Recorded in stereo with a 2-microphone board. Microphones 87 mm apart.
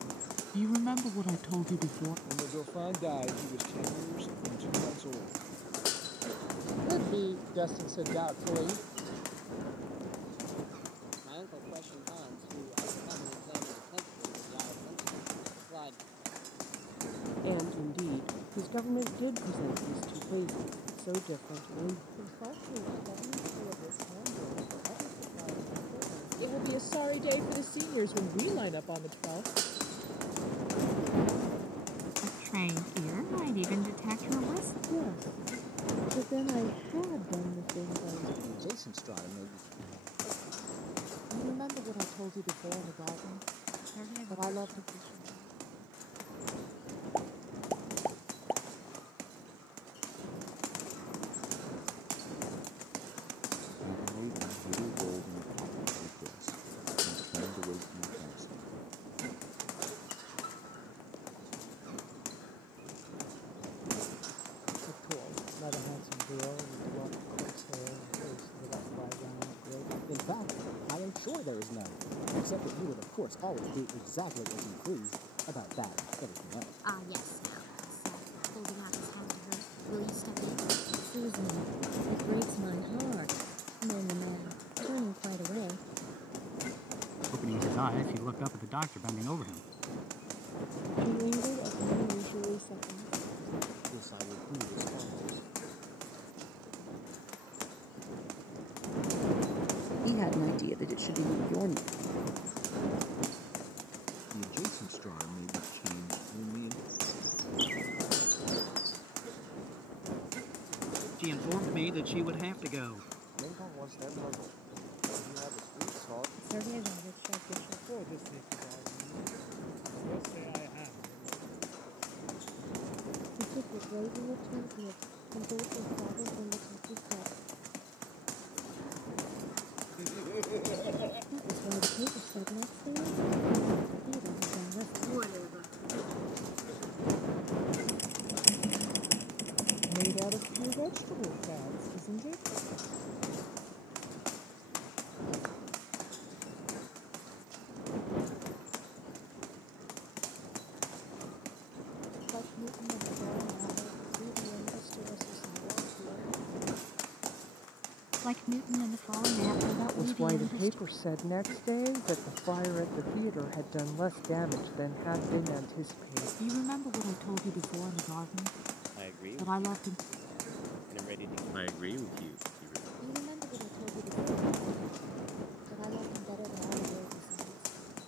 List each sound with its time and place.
0.5 s a woman speaking: 15° left (ahead or behind)
2.3 s a man speaking: centre (ahead or behind)
6.9 s a woman speaking: 60° right (ahead or behind)
11.2 s a man speaking: 75° right (ahead or behind)
17.4 s a woman speaking: 60° left (ahead or behind)
22.2 s a woman speaking: 50° right (ahead or behind)
26.4 s a woman speaking: 55° left (ahead or behind)
32.2 s a woman speaking: 25° right (ahead or behind)
34.9 s a woman speaking: 15° left (ahead or behind)
38.4 s a man speaking: 45° right (ahead or behind)
39.8 s a thud: 5° left (ahead or behind)
41.3 s a woman speaking: 50° right (ahead or behind)
43.8 s a woman speaking: 25° left (ahead or behind)
47.1 s a pop: 20° left (ahead or behind)
53.8 s a man speaking: 40° right (ahead or behind)
60.4 s a piano: 85° left
64.9 s a man speaking: 65° left (ahead or behind)
70.1 s a man speaking: 80° left
76.8 s a woman speaking: 50° left (ahead or behind)
80.9 s a woman speaking: 60° right (ahead or behind)
87.3 s a man speaking: 20° right (ahead or behind)
91.0 s a woman speaking: 75° left (ahead or behind)
93.9 s a man speaking: 35° right (ahead or behind)
100.0 s a woman speaking: 35° left (ahead or behind)
104.3 s a man speaking: 35° left (ahead or behind)
106.9 s a bird: 15° left (ahead or behind)
111.2 s a man speaking: 15° right (ahead or behind)
113.4 s a man speaking: 55° right (ahead or behind)
116.4 s a woman speaking: 30° right (ahead or behind)
117.9 s a woman speaking: 35° left (ahead or behind)
123.4 s a woman speaking: 80° right
130.0 s laughter: 25° left (ahead or behind)
131.3 s a woman speaking: 60° right (ahead or behind)
135.0 s a woman speaking: 40° right (ahead or behind)
137.9 s typing on a keyboard: 30° left (ahead or behind)
139.9 s a woman speaking: 35° left (ahead or behind)
145.4 s a clap: 5° left (ahead or behind)
152.3 s a woman speaking: 50° left (ahead or behind)
158.2 s a woman speaking: 15° right (ahead or behind)
159.8 s a woman speaking: 45° left (ahead or behind)
166.4 s a woman speaking: 20° left (ahead or behind)
169.0 s a man speaking: 30° right (ahead or behind)
171.5 s a man speaking: 20° left (ahead or behind)
173.0 s a woman speaking: 55° right (ahead or behind)